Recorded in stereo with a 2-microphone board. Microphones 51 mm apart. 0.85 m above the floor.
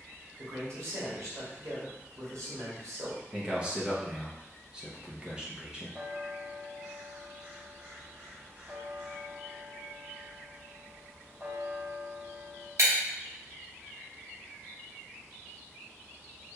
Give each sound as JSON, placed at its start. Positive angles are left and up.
{"t": 0.4, "sound": "a man speaking", "side_deg": -65, "distance_m": 1.6}
{"t": 3.3, "sound": "a man speaking", "side_deg": -20, "distance_m": 0.7}
{"t": 6.0, "sound": "a bell", "side_deg": -20, "distance_m": 0.7}
{"t": 12.8, "sound": "breaking glass", "side_deg": -60, "distance_m": 1.4}